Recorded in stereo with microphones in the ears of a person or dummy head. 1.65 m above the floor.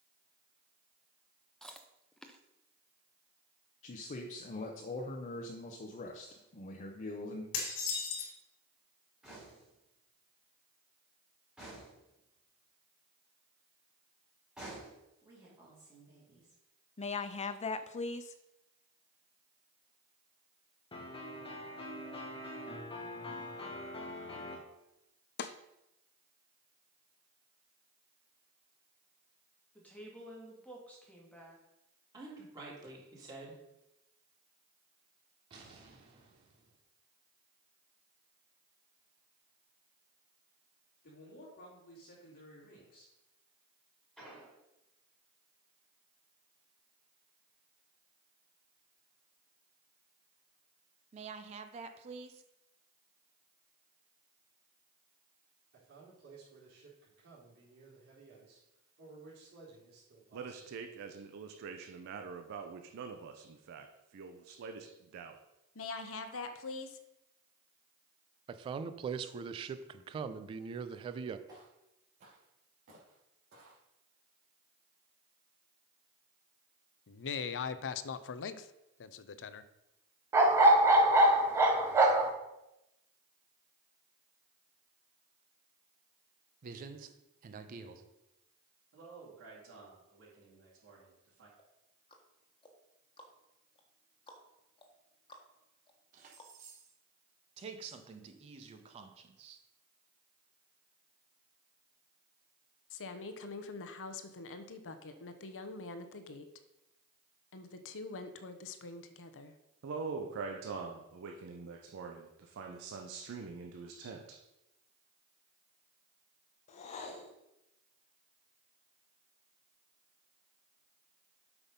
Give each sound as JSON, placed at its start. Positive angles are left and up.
{"t": 1.6, "sound": "chewing", "side_deg": 5, "distance_m": 0.7}
{"t": 3.8, "sound": "a man speaking", "side_deg": 40, "distance_m": 0.9}
{"t": 7.5, "sound": "dishes clattering", "side_deg": 65, "distance_m": 2.5}
{"t": 9.2, "sound": "knocking", "side_deg": -5, "distance_m": 4.0}
{"t": 15.2, "sound": "a woman speaking", "side_deg": -15, "distance_m": 3.5}
{"t": 17.0, "sound": "a woman speaking", "side_deg": 35, "distance_m": 0.6}
{"t": 20.9, "sound": "a piano", "side_deg": 30, "distance_m": 1.6}
{"t": 25.4, "sound": "a snare drum", "side_deg": 55, "distance_m": 0.6}
{"t": 29.8, "sound": "a woman speaking", "side_deg": 5, "distance_m": 2.5}
{"t": 32.1, "sound": "a woman speaking", "side_deg": -20, "distance_m": 3.0}
{"t": 35.5, "sound": "an explosion", "side_deg": -30, "distance_m": 1.4}
{"t": 41.0, "sound": "a man speaking", "side_deg": 50, "distance_m": 3.5}
{"t": 44.2, "sound": "an explosion", "side_deg": 0, "distance_m": 5.0}
{"t": 51.1, "sound": "a woman speaking", "side_deg": -35, "distance_m": 1.0}
{"t": 55.7, "sound": "a man speaking", "side_deg": -65, "distance_m": 4.0}
{"t": 60.3, "sound": "a man speaking", "side_deg": -70, "distance_m": 0.9}
{"t": 65.8, "sound": "a woman speaking", "side_deg": 80, "distance_m": 1.1}
{"t": 68.5, "sound": "a man speaking", "side_deg": -30, "distance_m": 0.7}
{"t": 71.5, "sound": "footsteps", "side_deg": -20, "distance_m": 1.8}
{"t": 77.1, "sound": "a man speaking", "side_deg": 70, "distance_m": 0.7}
{"t": 80.3, "sound": "a dog barking", "side_deg": -15, "distance_m": 1.3}
{"t": 86.6, "sound": "a man speaking", "side_deg": -50, "distance_m": 1.2}
{"t": 88.9, "sound": "a man speaking", "side_deg": -85, "distance_m": 4.0}
{"t": 91.6, "sound": "ticking", "side_deg": 30, "distance_m": 1.4}
{"t": 96.1, "sound": "keys jangling", "side_deg": -45, "distance_m": 1.9}
{"t": 97.6, "sound": "a man speaking", "side_deg": -35, "distance_m": 1.3}
{"t": 102.9, "sound": "a woman speaking", "side_deg": 75, "distance_m": 1.0}
{"t": 109.8, "sound": "a man speaking", "side_deg": -80, "distance_m": 1.0}
{"t": 116.7, "sound": "a whoosh", "side_deg": 40, "distance_m": 1.0}